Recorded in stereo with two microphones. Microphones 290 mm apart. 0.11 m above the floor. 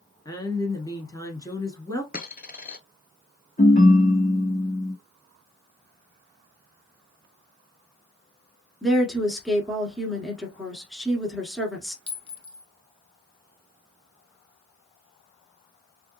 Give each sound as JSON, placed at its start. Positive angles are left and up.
{"t": 0.2, "sound": "a woman speaking", "side_deg": 15, "distance_m": 1.1}
{"t": 2.1, "sound": "a dropped coin", "side_deg": 30, "distance_m": 0.6}
{"t": 3.6, "sound": "a ringtone", "side_deg": 25, "distance_m": 0.9}
{"t": 8.8, "sound": "a woman speaking", "side_deg": 0, "distance_m": 1.3}
{"t": 12.1, "sound": "a clink", "side_deg": 20, "distance_m": 0.9}